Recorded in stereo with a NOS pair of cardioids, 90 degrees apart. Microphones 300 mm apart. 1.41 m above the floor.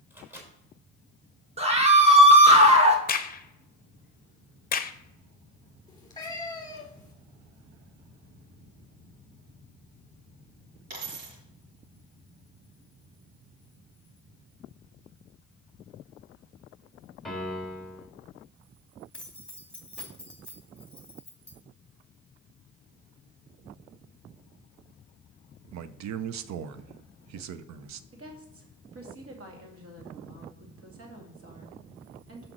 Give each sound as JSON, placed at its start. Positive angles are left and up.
{"t": 0.1, "sound": "a microwave", "azimuth_deg": -5, "distance_m": 3.5}
{"t": 1.6, "sound": "a scream", "azimuth_deg": -20, "distance_m": 2.0}
{"t": 3.1, "sound": "a crack", "azimuth_deg": 30, "distance_m": 0.7}
{"t": 5.9, "sound": "a cat meowing", "azimuth_deg": 15, "distance_m": 2.5}
{"t": 10.9, "sound": "a dropped coin", "azimuth_deg": -60, "distance_m": 4.5}
{"t": 17.2, "sound": "a piano", "azimuth_deg": 0, "distance_m": 2.5}
{"t": 19.1, "sound": "keys jangling", "azimuth_deg": 5, "distance_m": 2.0}
{"t": 25.7, "sound": "a man speaking", "azimuth_deg": -70, "distance_m": 0.6}
{"t": 28.1, "sound": "a woman speaking", "azimuth_deg": -50, "distance_m": 2.5}